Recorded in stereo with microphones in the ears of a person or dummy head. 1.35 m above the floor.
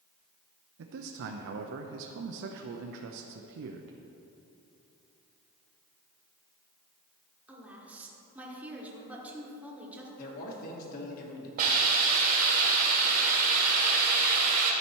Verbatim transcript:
At this time, however, his homosexual interests appeared. Alas, my fears were but too fully There are justified. things done every day.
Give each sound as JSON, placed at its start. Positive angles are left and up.
{"t": 0.8, "sound": "a man speaking", "side_deg": -65, "distance_m": 0.5}
{"t": 7.5, "sound": "a woman speaking", "side_deg": -10, "distance_m": 1.2}
{"t": 10.2, "sound": "a man speaking", "side_deg": 50, "distance_m": 1.6}
{"t": 11.6, "sound": "a hiss", "side_deg": -50, "distance_m": 1.8}